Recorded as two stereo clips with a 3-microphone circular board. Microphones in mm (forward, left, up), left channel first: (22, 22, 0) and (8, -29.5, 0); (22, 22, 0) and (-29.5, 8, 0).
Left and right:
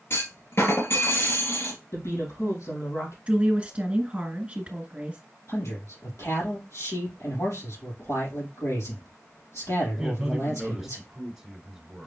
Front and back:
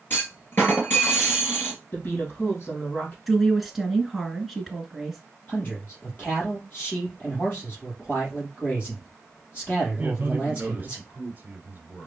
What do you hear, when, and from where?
0.1 s a clunk: 50° left, 3 m
1.9 s a woman speaking: 65° left, 4 m
3.3 s a woman speaking: 80° right, 1.3 m
5.5 s a man speaking: 60° left, 4 m
10.0 s a man speaking: 175° left, 1.4 m